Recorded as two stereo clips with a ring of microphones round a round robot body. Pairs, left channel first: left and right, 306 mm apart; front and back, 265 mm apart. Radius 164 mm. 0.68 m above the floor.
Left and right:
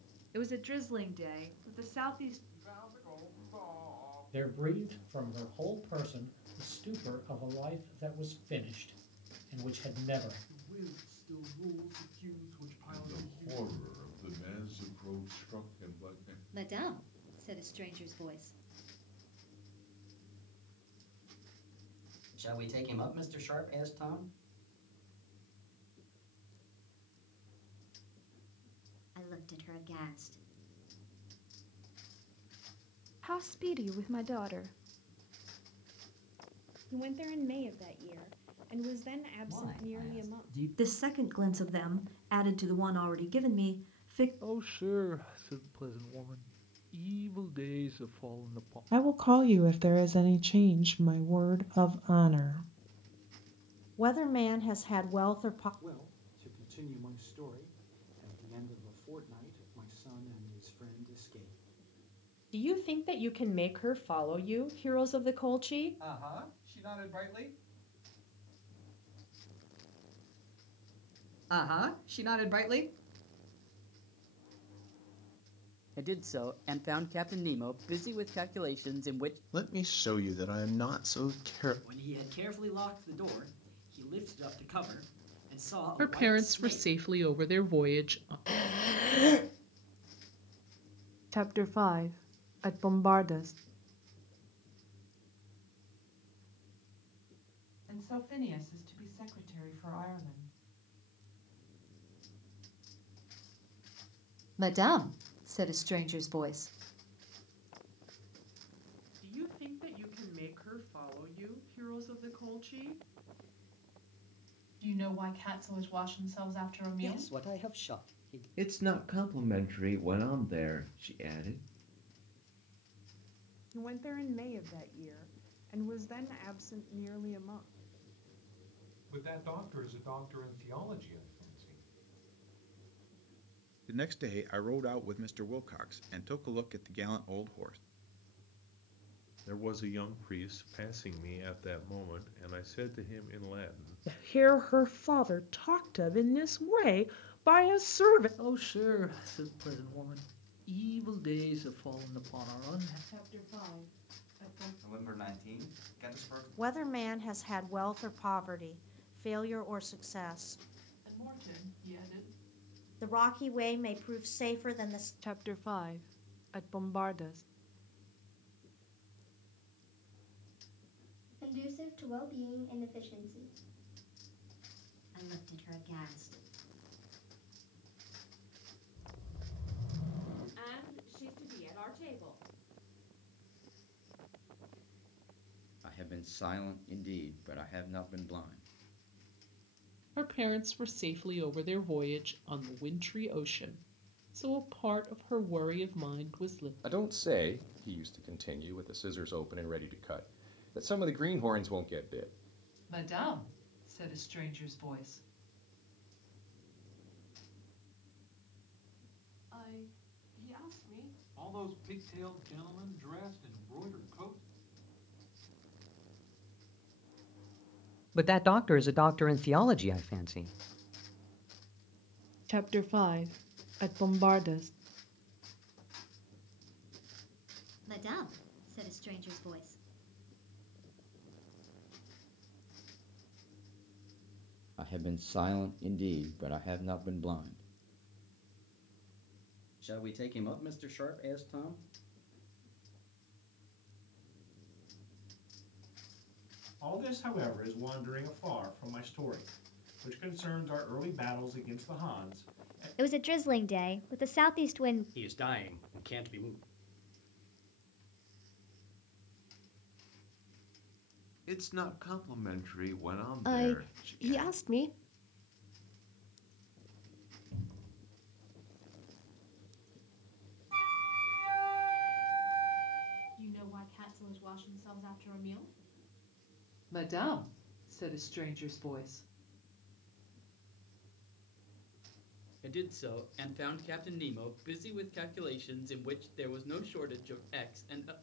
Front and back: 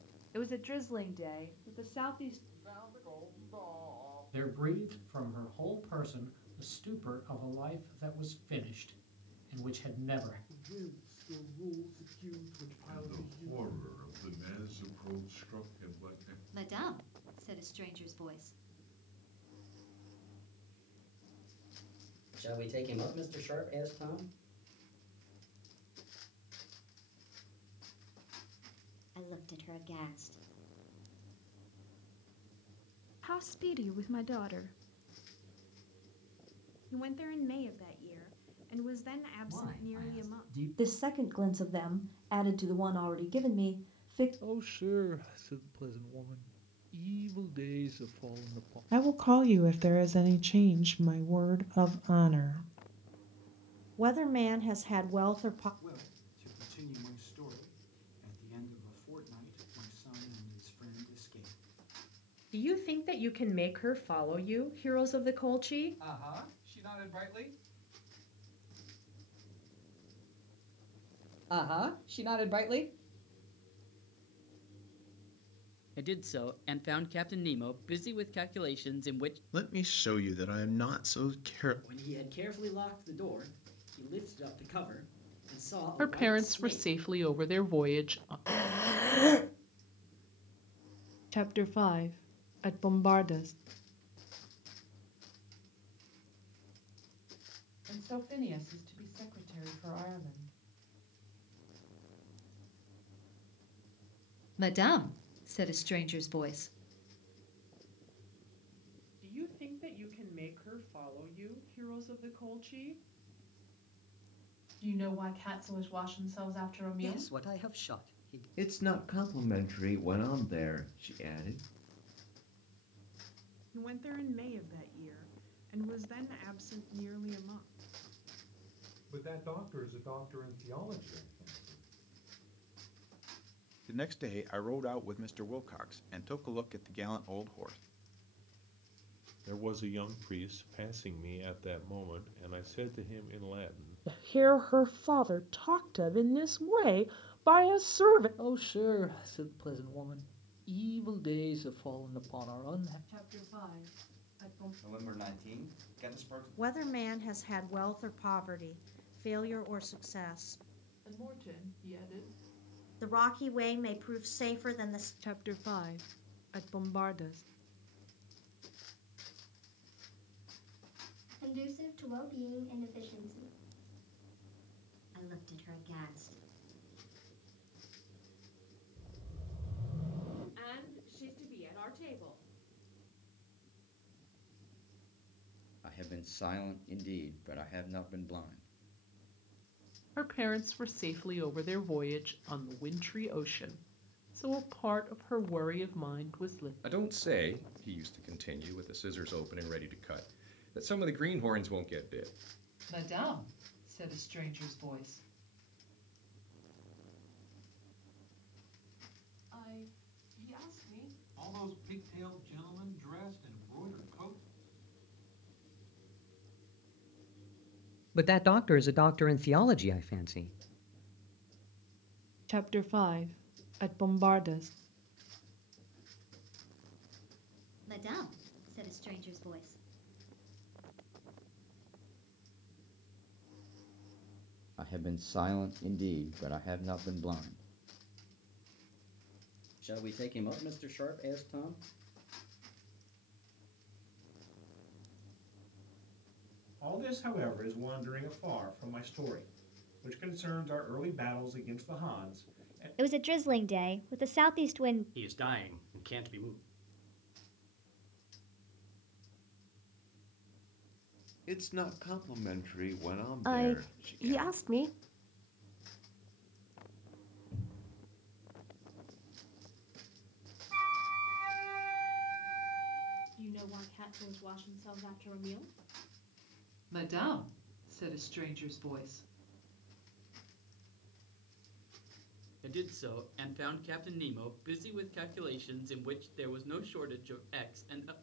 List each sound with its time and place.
0.3 s a woman speaking: 80° right, 1.0 m; by 2.4 s 70° right, 1.8 m
2.5 s a man speaking: 110° left, 4.5 m
4.3 s a man speaking: 155° right, 3 m
10.5 s a man speaking: 85° right, 2 m
12.9 s a man speaking: 165° left, 4 m
16.5 s a woman speaking: 150° right, 1.2 m
22.4 s a man speaking: 115° right, 3 m
29.1 s a woman speaking: 60° left, 1.7 m
33.2 s a woman speaking: 5° right, 0.7 m
36.9 s a woman speaking: 25° right, 1.2 m
39.5 s a man speaking: 170° left, 5 m
40.8 s a woman speaking: 110° right, 1.3 m
44.4 s a man speaking: 170° right, 0.6 m
48.9 s a woman speaking: 145° right, 0.5 m
54.0 s a woman speaking: 145° left, 0.6 m
55.8 s a man speaking: 10° right, 2.0 m
62.5 s a woman speaking: 25° left, 1.4 m
66.0 s a woman speaking: 170° right, 5.5 m
71.5 s a woman speaking: 115° right, 1.3 m
76.0 s a man speaking: 15° right, 0.6 m
79.5 s a man speaking: 15° left, 0.8 m
81.8 s a man speaking: 55° right, 1.9 m
86.0 s a woman speaking: 95° right, 0.7 m
88.5 s breathing: 70° left, 1.2 m
91.3 s a woman speaking: 20° right, 0.7 m
97.9 s a woman speaking: 110° left, 5 m
104.6 s a woman speaking: 20° right, 1.0 m
109.2 s a woman speaking: 125° right, 1.8 m
114.8 s a woman speaking: 90° right, 3.5 m
117.0 s a man speaking: 20° left, 1.1 m
118.6 s a man speaking: 40° right, 1.1 m
123.7 s a woman speaking: 170° left, 1.3 m
129.1 s a man speaking: 100° right, 3 m
133.9 s a man speaking: 85° right, 0.5 m
139.5 s a man speaking: 130° left, 0.8 m
144.1 s a woman speaking: 120° left, 0.5 m
148.4 s a man speaking: 70° left, 1.3 m
153.1 s a woman speaking: 160° left, 4.5 m
154.8 s a man speaking: 115° left, 5.5 m
156.6 s a woman speaking: straight ahead, 0.8 m
161.1 s a woman speaking: 85° right, 2.5 m
163.0 s a woman speaking: 30° left, 1.3 m
165.2 s a woman speaking: straight ahead, 0.6 m
171.4 s a woman speaking: 175° left, 5 m
175.1 s a woman speaking: 140° left, 4.5 m
179.0 s a whoosh: 115° left, 5.5 m
180.6 s a woman speaking: 40° left, 2.0 m
185.8 s a man speaking: 45° left, 1.4 m
190.2 s a woman speaking: 70° right, 1.0 m
196.8 s a man speaking: 160° right, 1.1 m
202.9 s a woman speaking: 120° left, 5 m
209.5 s a woman speaking: 175° right, 5.5 m
211.4 s a man speaking: 175° right, 5.5 m
218.2 s a man speaking: 5° left, 0.5 m
222.5 s a woman speaking: 140° right, 0.6 m
227.9 s a woman speaking: 135° right, 1.1 m
234.8 s a man speaking: 135° right, 0.7 m
239.8 s a man speaking: 45° left, 1.4 m
246.8 s a man speaking: 130° left, 4 m
253.0 s a woman speaking: 135° left, 0.6 m
255.2 s a man speaking: 145° left, 1.9 m
261.5 s a man speaking: 55° left, 1.4 m
263.4 s a woman speaking: 110° left, 0.7 m
267.5 s a cupboard door: 85° right, 2.5 m
270.7 s a flute: 160° right, 1.8 m
273.4 s a woman speaking: 65° left, 2.5 m
276.9 s a woman speaking: 170° left, 1.9 m
282.6 s a man speaking: 145° left, 1.9 m